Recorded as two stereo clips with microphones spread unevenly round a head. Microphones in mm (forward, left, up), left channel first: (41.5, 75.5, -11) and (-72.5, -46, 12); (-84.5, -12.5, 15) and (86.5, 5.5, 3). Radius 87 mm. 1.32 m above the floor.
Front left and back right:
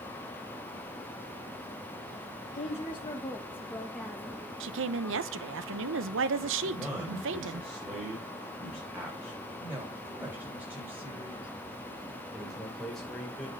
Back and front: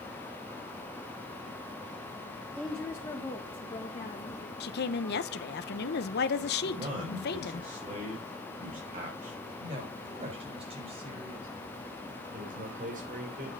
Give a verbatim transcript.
Dangerous revolts broke out. She came in yesterday afternoon as white as a sheet and fainted. Slave whose house. No, the question is too serious. There's no place for you.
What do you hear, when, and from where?
2.5 s a woman speaking: 95° left, 1.1 m; by 4.5 s 140° left, 2.5 m
4.6 s a woman speaking: 140° right, 1.1 m
6.6 s a man speaking: 50° right, 5 m
9.6 s a woman speaking: 50° right, 7 m
12.3 s a man speaking: 40° right, 5 m